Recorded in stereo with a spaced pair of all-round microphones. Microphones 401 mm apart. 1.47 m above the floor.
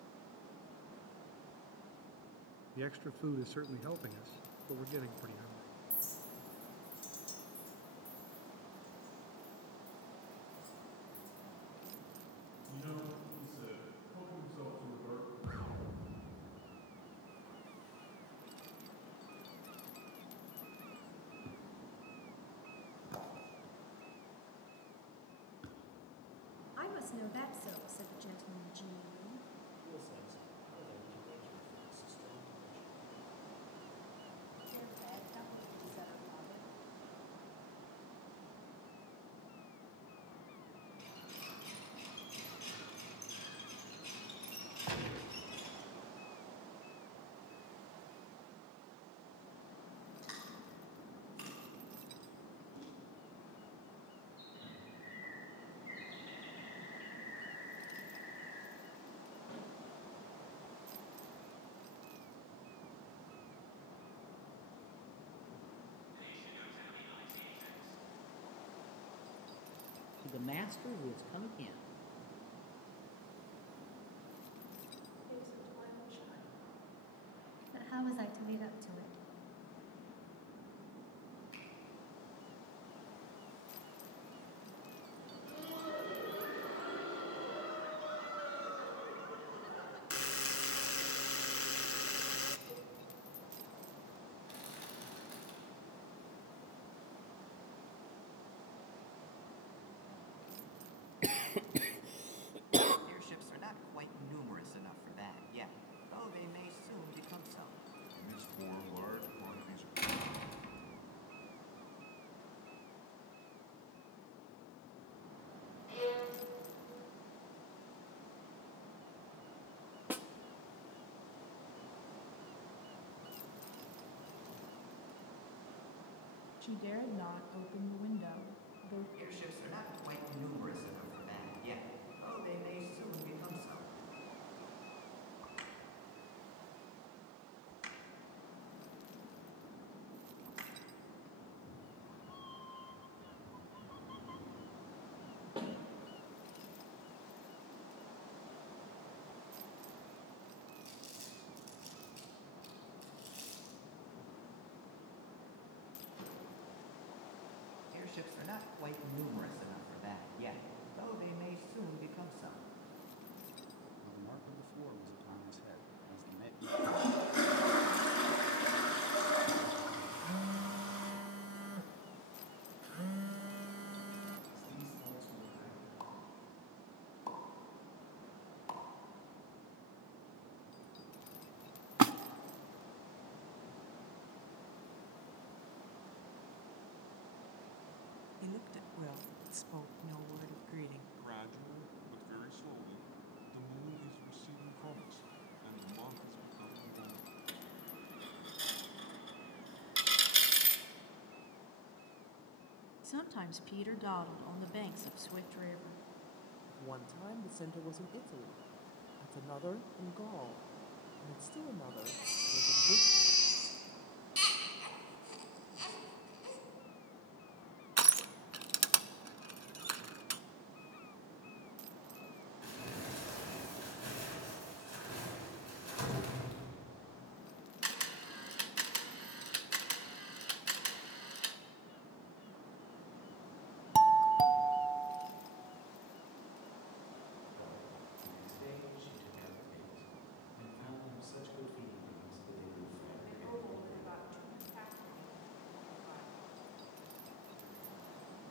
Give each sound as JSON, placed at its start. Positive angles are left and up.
{"t": 2.8, "sound": "a man speaking", "side_deg": -35, "distance_m": 0.5}
{"t": 5.9, "sound": "a clink", "side_deg": 10, "distance_m": 1.4}
{"t": 12.7, "sound": "a man speaking", "side_deg": -35, "distance_m": 8.0}
{"t": 15.4, "sound": "an explosion", "side_deg": -45, "distance_m": 1.7}
{"t": 21.4, "sound": "a thud", "side_deg": -30, "distance_m": 3.0}
{"t": 26.8, "sound": "a woman speaking", "side_deg": 30, "distance_m": 1.7}
{"t": 29.9, "sound": "a man speaking", "side_deg": -15, "distance_m": 4.0}
{"t": 34.7, "sound": "a woman speaking", "side_deg": -85, "distance_m": 2.5}
{"t": 41.0, "sound": "a squeak", "side_deg": 40, "distance_m": 4.5}
{"t": 44.9, "sound": "a gunshot", "side_deg": -75, "distance_m": 1.7}
{"t": 50.2, "sound": "chewing", "side_deg": -85, "distance_m": 5.5}
{"t": 54.4, "sound": "a bird", "side_deg": 85, "distance_m": 9.5}
{"t": 59.5, "sound": "a snare drum", "side_deg": 45, "distance_m": 6.5}
{"t": 66.2, "sound": "whispering", "side_deg": -10, "distance_m": 6.5}
{"t": 70.2, "sound": "a man speaking", "side_deg": 20, "distance_m": 0.8}
{"t": 75.3, "sound": "a woman speaking", "side_deg": -85, "distance_m": 4.5}
{"t": 77.7, "sound": "a woman speaking", "side_deg": -65, "distance_m": 2.0}
{"t": 81.5, "sound": "a finger snap", "side_deg": -30, "distance_m": 7.5}
{"t": 85.2, "sound": "laughter", "side_deg": 30, "distance_m": 4.5}
{"t": 90.1, "sound": "a buzzer", "side_deg": 30, "distance_m": 0.8}
{"t": 92.7, "sound": "a cowbell", "side_deg": -60, "distance_m": 3.5}
{"t": 94.5, "sound": "crushing", "side_deg": -65, "distance_m": 5.5}
{"t": 101.2, "sound": "a cough", "side_deg": -20, "distance_m": 0.6}
{"t": 103.1, "sound": "a man speaking", "side_deg": -60, "distance_m": 1.3}
{"t": 108.2, "sound": "a man speaking", "side_deg": 65, "distance_m": 1.7}
{"t": 110.0, "sound": "a door slam", "side_deg": 20, "distance_m": 2.0}
{"t": 115.9, "sound": "a violin", "side_deg": 15, "distance_m": 5.0}
{"t": 120.1, "sound": "a snare drum", "side_deg": -5, "distance_m": 1.0}
{"t": 126.6, "sound": "a woman speaking", "side_deg": 60, "distance_m": 1.7}
{"t": 129.2, "sound": "a man speaking", "side_deg": -50, "distance_m": 5.5}
{"t": 135.4, "sound": "a crack", "side_deg": -50, "distance_m": 2.5}
{"t": 141.5, "sound": "a cat meowing", "side_deg": 55, "distance_m": 1.3}
{"t": 145.6, "sound": "a snare drum", "side_deg": -10, "distance_m": 3.5}
{"t": 150.8, "sound": "crumpling", "side_deg": -65, "distance_m": 6.5}
{"t": 156.0, "sound": "a drawer", "side_deg": 65, "distance_m": 7.5}
{"t": 157.9, "sound": "a man speaking", "side_deg": -75, "distance_m": 1.6}
{"t": 164.0, "sound": "a man speaking", "side_deg": -65, "distance_m": 1.2}
{"t": 166.6, "sound": "a toilet flushing", "side_deg": 45, "distance_m": 4.5}
{"t": 170.1, "sound": "a phone buzzing", "side_deg": -30, "distance_m": 1.2}
{"t": 174.5, "sound": "a man speaking", "side_deg": 90, "distance_m": 9.5}
{"t": 176.0, "sound": "a pop", "side_deg": 80, "distance_m": 3.0}
{"t": 182.0, "sound": "a splash", "side_deg": -45, "distance_m": 0.5}
{"t": 188.4, "sound": "a woman speaking", "side_deg": -60, "distance_m": 0.6}
{"t": 191.1, "sound": "a man speaking", "side_deg": -80, "distance_m": 1.1}
{"t": 197.5, "sound": "a dropped coin", "side_deg": -30, "distance_m": 1.1}
{"t": 203.0, "sound": "a woman speaking", "side_deg": 55, "distance_m": 0.9}
{"t": 206.7, "sound": "a woman speaking", "side_deg": 10, "distance_m": 1.0}
{"t": 212.1, "sound": "a baby crying", "side_deg": 55, "distance_m": 3.0}
{"t": 218.0, "sound": "crushing", "side_deg": -40, "distance_m": 0.5}
{"t": 222.6, "sound": "crumpling", "side_deg": -75, "distance_m": 7.0}
{"t": 227.8, "sound": "a camera shutter", "side_deg": -35, "distance_m": 1.0}
{"t": 233.9, "sound": "a doorbell", "side_deg": -60, "distance_m": 0.9}
{"t": 237.6, "sound": "a man speaking", "side_deg": 55, "distance_m": 6.0}
{"t": 243.3, "sound": "a woman speaking", "side_deg": 65, "distance_m": 4.0}